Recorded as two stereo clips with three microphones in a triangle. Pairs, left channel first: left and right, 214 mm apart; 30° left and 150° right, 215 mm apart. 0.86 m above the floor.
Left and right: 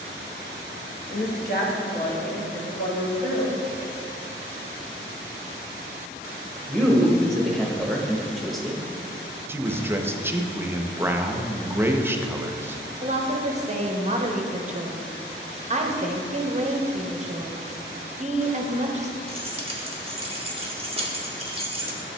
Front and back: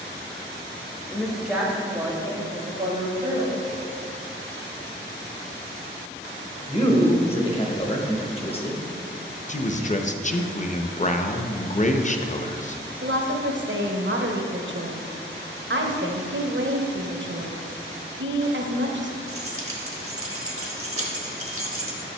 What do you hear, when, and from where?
1.1 s a woman speaking: 115° left, 1.1 m; by 3.5 s 140° left, 3 m
6.7 s a man speaking: 5° left, 0.9 m
9.5 s a man speaking: 15° right, 0.5 m
13.0 s a woman speaking: 145° right, 0.8 m
19.3 s keys jangling: 155° right, 1.2 m